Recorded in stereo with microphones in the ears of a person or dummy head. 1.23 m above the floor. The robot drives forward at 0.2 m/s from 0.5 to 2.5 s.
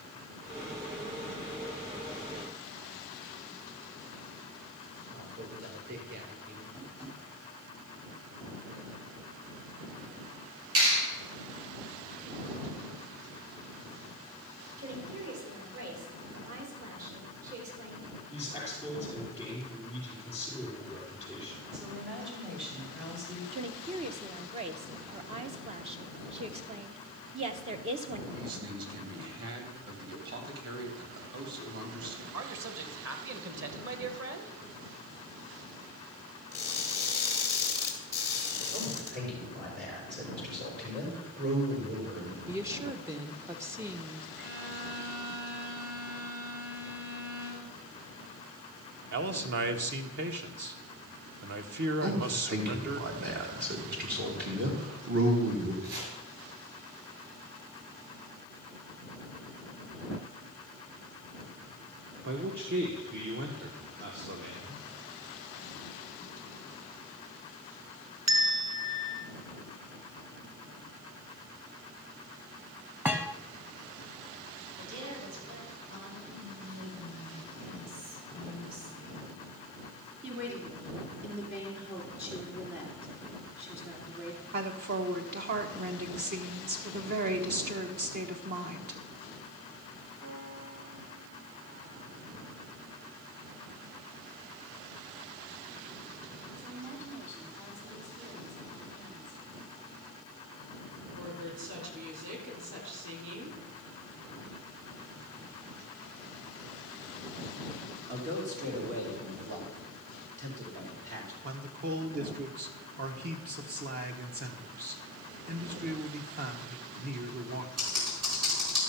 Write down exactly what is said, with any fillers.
These exploits have gained Luigi considerable reputation. So imagination, Elsie. Turning curiously on Grace, her eyes flashing, she exclaimed, "Yes, there is one." These things can be had of the apothecary at the house of Undersea. Are your subjects happy and contented, my dear friend? Oh, thank you, my man, said Mister Saltina, rolling over. Be assured, then, of seeing Alice and I have seen patients, and I fear I oh, must thank surrender. You, my man, said Mister Saltina, rolling over. By which gate do you enter, asked Lorraine? In the vain hope that she would relent. She was not great. I look forward to heart-rending scenes with a very disturbed state of mind. Or heard such music and such singing. I'll go straight away from the flock. Tempted by the passion. When the coal districts are heaps of slag and cinders, industry will be found near the water.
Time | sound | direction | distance
5.1 | a man speaking | 65° right (ahead or behind) | 4 m
6.7 | tapping | 15° right (ahead or behind) | 3 m
10.8 | a clap | 85° right | 6 m
14.8 | a woman speaking | 85° right | 3.5 m
18.3 | a man speaking | 15° right (ahead or behind) | 5 m
21.7 | a woman speaking | 65° right (ahead or behind) | 4.5 m
23.5 | a woman speaking | 30° right (ahead or behind) | 0.7 m
28.3 | a man speaking | 75° right (ahead or behind) | 2.5 m
32.3 | a man speaking | 70° right (ahead or behind) | 1.3 m
36.5 | crushing | 15° right (ahead or behind) | 2 m
38.7 | a man speaking | 55° right (ahead or behind) | 6 m
42.5 | a woman speaking | 10° right (ahead or behind) | 0.6 m
44.4 | a violin | 55° right (ahead or behind) | 1.8 m
49.1 | a man speaking | 60° right (ahead or behind) | 0.9 m
52.0 | a man speaking | 55° right (ahead or behind) | 2 m
55.8 | chopping | 75° right (ahead or behind) | 4.5 m
62.2 | a man speaking | 55° right (ahead or behind) | 1.2 m
68.3 | a bell | 20° right (ahead or behind) | 0.7 m
73.0 | a thud | 10° right (ahead or behind) | 0.6 m
74.8 | a woman speaking | 85° right | 6 m
76.3 | whispering | 90° right | 5.5 m
80.2 | a woman speaking | 10° right (ahead or behind) | 3.5 m
84.5 | a woman speaking | 50° right (ahead or behind) | 1.1 m
90.2 | a piano | 65° right (ahead or behind) | 5.5 m
96.6 | a woman speaking | 45° right (ahead or behind) | 2.5 m
101.2 | a woman speaking | 70° right (ahead or behind) | 4 m
108.1 | a man speaking | 45° right (ahead or behind) | 2.5 m
111.4 | a man speaking | 50° right (ahead or behind) | 1.0 m
117.8 | typing on a keyboard | 60° right (ahead or behind) | 4 m